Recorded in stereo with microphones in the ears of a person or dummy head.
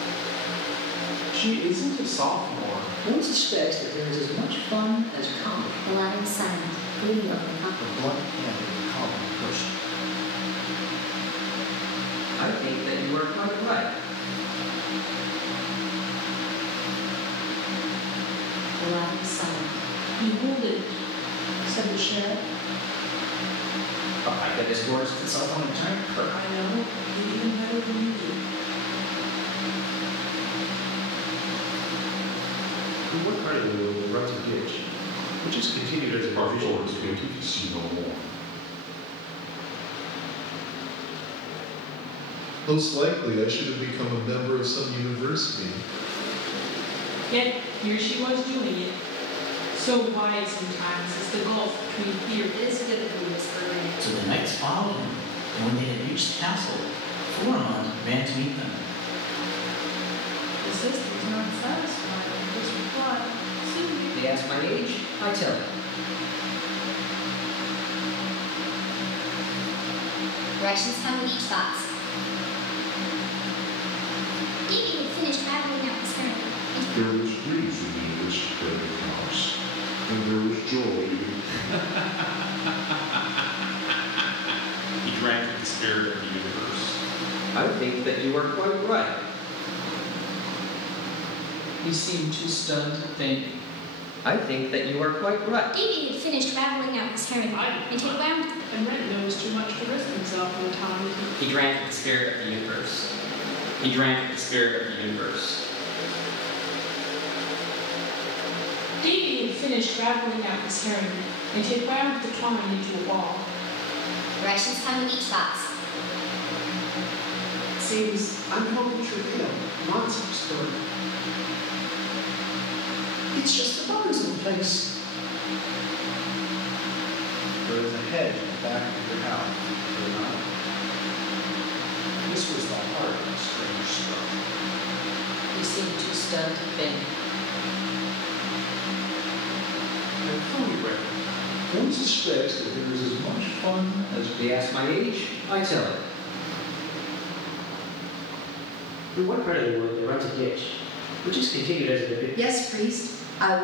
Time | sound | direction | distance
1.3 | a woman speaking | 25° right (ahead or behind) | 1.0 m
3.0 | a man speaking | 40° right (ahead or behind) | 0.9 m
5.9 | a woman speaking | 40° right (ahead or behind) | 0.5 m
7.8 | a man speaking | 10° left (ahead or behind) | 0.6 m
12.4 | a woman speaking | 80° right | 1.8 m
18.8 | a woman speaking | 45° right (ahead or behind) | 1.8 m
20.2 | a woman speaking | 85° right | 1.5 m
24.2 | a man speaking | 35° right (ahead or behind) | 1.5 m
26.3 | a woman speaking | 75° right (ahead or behind) | 1.7 m
33.1 | a man speaking | 75° right (ahead or behind) | 0.6 m
36.4 | a man speaking | 45° right (ahead or behind) | 1.6 m
42.7 | a man speaking | 25° right (ahead or behind) | 0.9 m
47.3 | a woman speaking | 60° right (ahead or behind) | 0.9 m
52.5 | a woman speaking | 60° right (ahead or behind) | 1.1 m
54.0 | a man speaking | 80° right | 1.7 m
60.6 | a woman speaking | 80° right | 0.8 m
64.2 | a man speaking | 10° left (ahead or behind) | 0.7 m
70.6 | a woman speaking | centre (ahead or behind) | 0.7 m
74.7 | a woman speaking | 60° right (ahead or behind) | 0.7 m
77.0 | a man speaking | 30° right (ahead or behind) | 1.6 m
81.5 | laughter | 35° right (ahead or behind) | 0.6 m
85.0 | a man speaking | 35° left (ahead or behind) | 0.7 m
87.5 | a woman speaking | 5° left (ahead or behind) | 0.6 m
91.8 | a woman speaking | 20° right (ahead or behind) | 1.2 m
94.2 | a woman speaking | 5° left (ahead or behind) | 0.7 m
95.7 | a woman speaking | 80° right | 0.6 m
97.5 | a woman speaking | 30° right (ahead or behind) | 0.8 m
101.4 | a man speaking | 70° right (ahead or behind) | 0.9 m
103.8 | a man speaking | 30° right (ahead or behind) | 1.0 m
109.0 | a woman speaking | 30° right (ahead or behind) | 1.5 m
114.4 | a woman speaking | 15° right (ahead or behind) | 0.9 m
117.8 | a woman speaking | 55° right (ahead or behind) | 1.4 m
123.3 | a man speaking | 35° right (ahead or behind) | 1.3 m
127.6 | a man speaking | 5° left (ahead or behind) | 0.8 m
132.3 | a man speaking | 20° right (ahead or behind) | 1.0 m
135.5 | a woman speaking | 5° left (ahead or behind) | 0.7 m
140.2 | a man speaking | 10° right (ahead or behind) | 1.1 m
141.7 | a man speaking | 15° right (ahead or behind) | 1.1 m
144.4 | a man speaking | 30° right (ahead or behind) | 0.8 m
149.2 | a man speaking | 10° right (ahead or behind) | 1.2 m
152.4 | a woman speaking | 65° right (ahead or behind) | 0.9 m